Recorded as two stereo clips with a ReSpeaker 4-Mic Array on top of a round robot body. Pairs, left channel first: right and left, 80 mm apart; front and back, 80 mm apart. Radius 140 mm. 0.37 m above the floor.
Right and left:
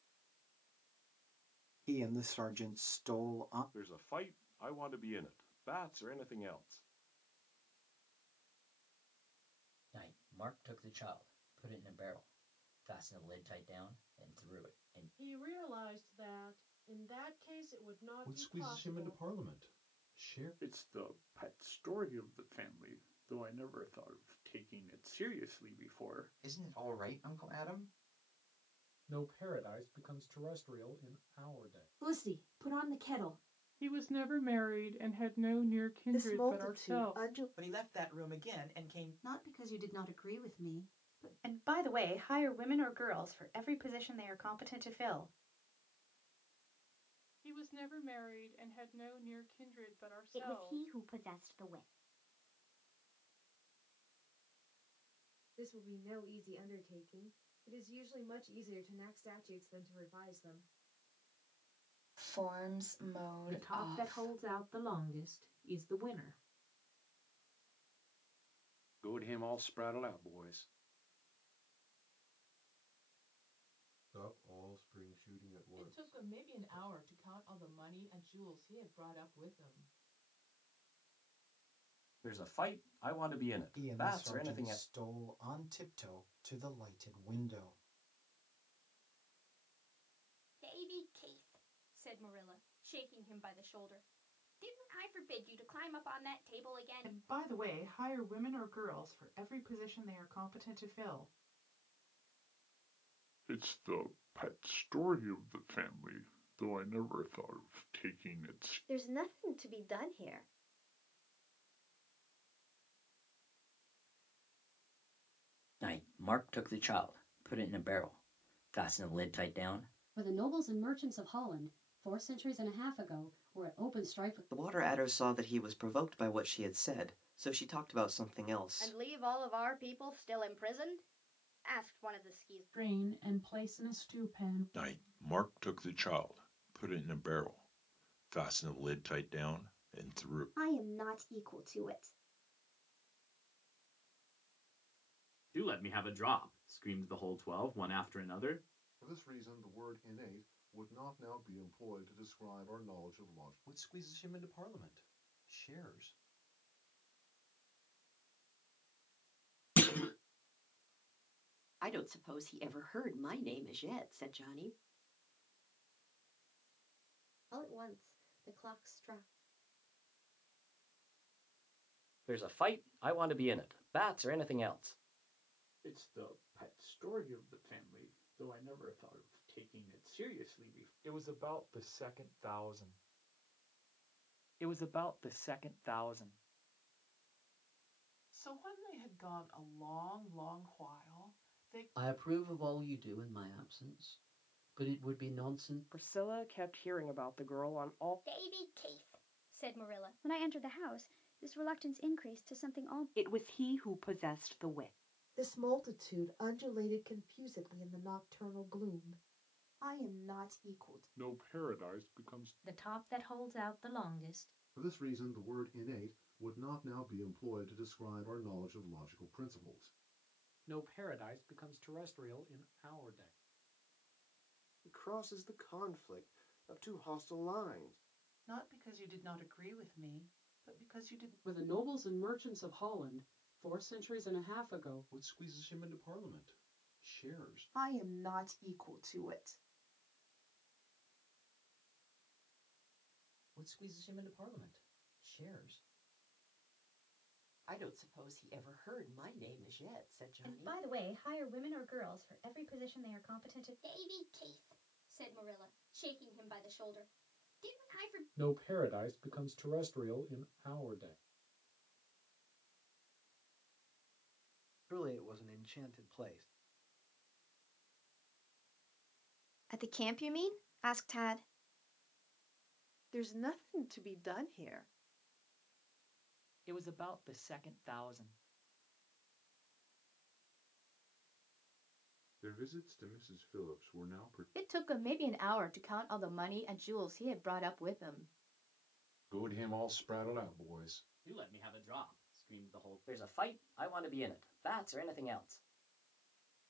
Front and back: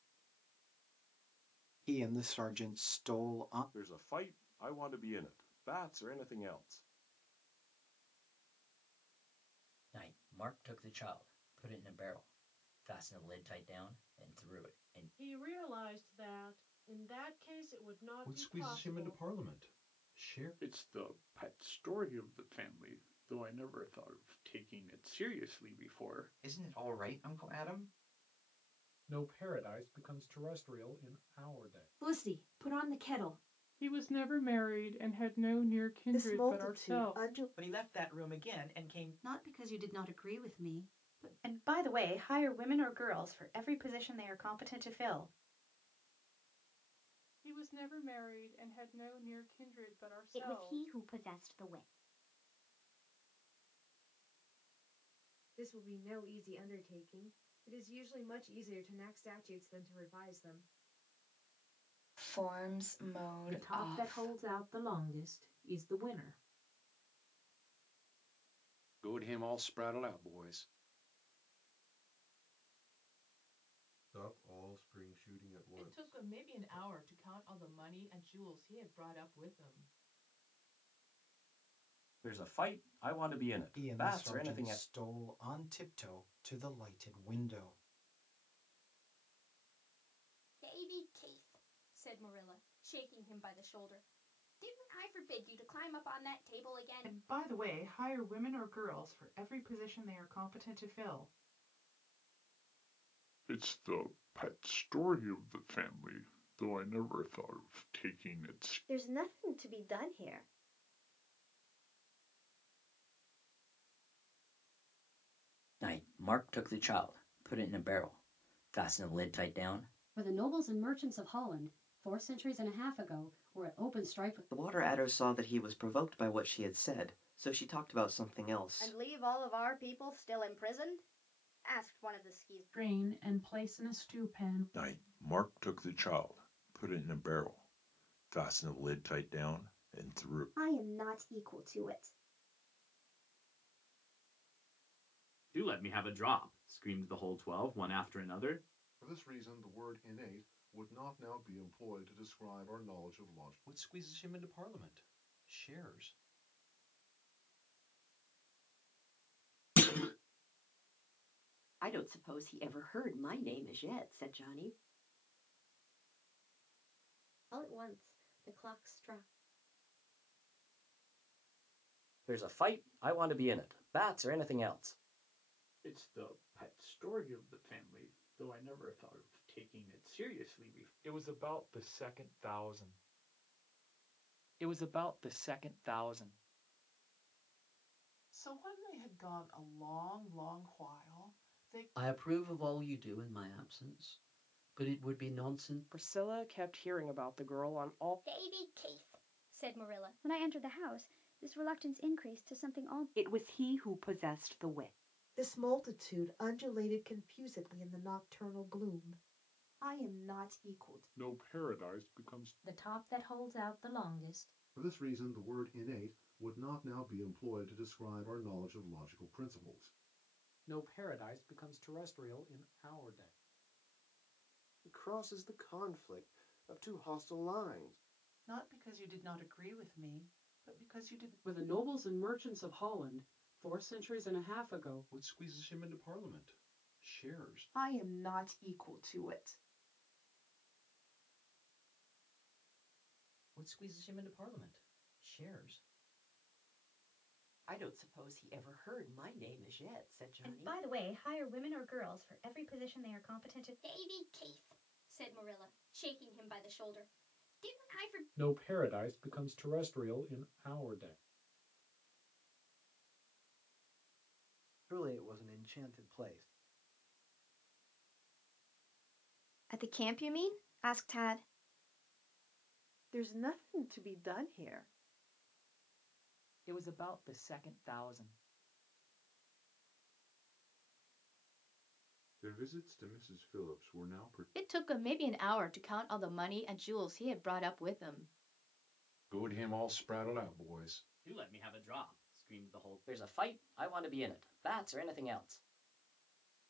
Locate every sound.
1.9 s a man speaking: 105° left, 0.9 m
3.7 s a man speaking: 35° right, 1.1 m
9.9 s a man speaking: 85° left, 2 m
15.2 s a woman speaking: 105° left, 3 m
18.2 s a man speaking: 100° left, 3 m
20.6 s a man speaking: 115° left, 0.9 m
26.4 s a man speaking: 110° left, 3 m
29.1 s a man speaking: 110° left, 2.5 m
32.0 s a woman speaking: 100° left, 2.0 m
33.8 s a woman speaking: 50° left, 0.9 m
36.1 s a woman speaking: 40° right, 1.6 m
37.6 s a man speaking: 60° left, 1.8 m
39.2 s a woman speaking: 105° right, 1.8 m
41.4 s a woman speaking: 135° left, 1.5 m
47.4 s a woman speaking: 25° right, 1.7 m
50.3 s a woman speaking: 60° left, 1.1 m
55.6 s a woman speaking: 90° left, 2.5 m
62.2 s a woman speaking: 80° left, 2.5 m
63.5 s a woman speaking: 145° left, 1.5 m
69.0 s a man speaking: 95° right, 0.9 m
74.1 s a man speaking: 90° left, 3.5 m
75.8 s a woman speaking: 100° left, 3 m
82.2 s a man speaking: 50° right, 1.5 m
83.8 s a man speaking: 80° left, 2 m
90.6 s a woman speaking: 35° left, 1.4 m
97.0 s a woman speaking: 125° left, 2 m
103.5 s a man speaking: 60° left, 0.8 m
108.9 s a woman speaking: 145° left, 1.3 m
115.8 s a man speaking: 40° right, 1.2 m
120.2 s a woman speaking: 120° left, 3.5 m
124.5 s a man speaking: 30° left, 1.2 m
128.8 s a woman speaking: 30° left, 1.2 m
132.7 s a woman speaking: 105° left, 3 m
134.7 s a man speaking: 10° right, 0.9 m
140.6 s a woman speaking: 170° left, 1.5 m
145.5 s a man speaking: 50° right, 1.8 m
149.0 s a man speaking: 100° left, 3 m
153.7 s a man speaking: 105° right, 1.6 m
159.8 s a clunk: 45° right, 1.1 m
161.8 s a woman speaking: 10° left, 1.4 m
167.5 s a woman speaking: 125° left, 2.5 m
172.3 s a man speaking: 150° left, 1.0 m
175.8 s a man speaking: 90° left, 2.0 m
181.0 s a man speaking: 105° left, 1.8 m
184.6 s a man speaking: 110° right, 0.8 m
188.3 s a woman speaking: 35° right, 1.8 m
191.9 s a man speaking: 90° left, 2.0 m
195.9 s a woman speaking: 115° right, 0.8 m
198.3 s a woman speaking: 135° right, 1.1 m
200.2 s a woman speaking: 145° right, 0.8 m
203.2 s a woman speaking: 145° right, 0.8 m
205.4 s a woman speaking: 95° left, 2.5 m
209.8 s a woman speaking: 125° left, 2 m
211.2 s a man speaking: 50° left, 0.8 m
212.6 s a woman speaking: 10° right, 1.4 m
214.8 s a man speaking: 135° left, 1.7 m
220.7 s a man speaking: 25° left, 1.4 m
224.8 s a man speaking: 40° right, 1.3 m
228.5 s a woman speaking: 135° left, 1.7 m
231.4 s a woman speaking: 120° left, 3 m
235.1 s a man speaking: 100° left, 3 m
237.8 s a woman speaking: 65° left, 2.0 m
243.6 s a man speaking: 80° left, 2 m
247.7 s a woman speaking: 120° left, 1.8 m
250.4 s a woman speaking: 105° left, 3.5 m
253.8 s a woman speaking: 85° left, 2.5 m
258.4 s a man speaking: 110° left, 2 m
264.9 s a man speaking: 160° left, 1.2 m
269.7 s a woman speaking: 30° right, 0.8 m
273.1 s a woman speaking: 175° left, 0.9 m
276.7 s a man speaking: 5° left, 1.0 m
282.4 s a man speaking: 135° left, 1.9 m
284.6 s a woman speaking: 100° left, 1.1 m
289.3 s a man speaking: 100° left, 2.5 m
291.2 s a man speaking: 100° left, 3 m
293.1 s a man speaking: 105° right, 1.6 m